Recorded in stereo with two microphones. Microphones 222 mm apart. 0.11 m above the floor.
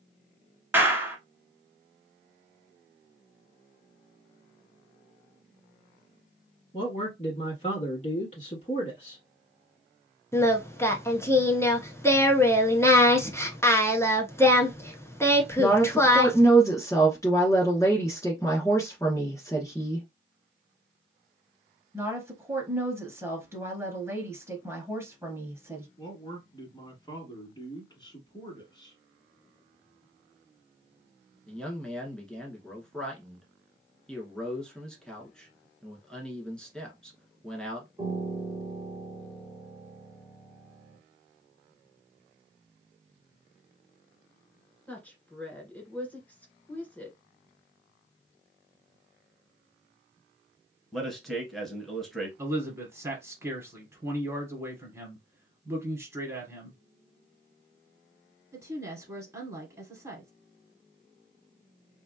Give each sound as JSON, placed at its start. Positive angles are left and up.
{"t": 0.7, "sound": "a clap", "side_deg": -10, "distance_m": 1.3}
{"t": 6.7, "sound": "a man speaking", "side_deg": 30, "distance_m": 1.4}
{"t": 10.3, "sound": "singing", "side_deg": 10, "distance_m": 0.7}
{"t": 15.6, "sound": "a woman speaking", "side_deg": 15, "distance_m": 1.2}
{"t": 21.9, "sound": "a woman speaking", "side_deg": -10, "distance_m": 1.5}
{"t": 26.0, "sound": "a man speaking", "side_deg": 20, "distance_m": 1.8}
{"t": 31.5, "sound": "a man speaking", "side_deg": 5, "distance_m": 1.2}
{"t": 38.0, "sound": "a piano", "side_deg": -25, "distance_m": 1.3}
{"t": 44.9, "sound": "a woman speaking", "side_deg": 5, "distance_m": 1.4}
{"t": 50.9, "sound": "a man speaking", "side_deg": 0, "distance_m": 1.4}
{"t": 52.4, "sound": "a man speaking", "side_deg": -10, "distance_m": 1.8}
{"t": 58.5, "sound": "a woman speaking", "side_deg": -15, "distance_m": 1.6}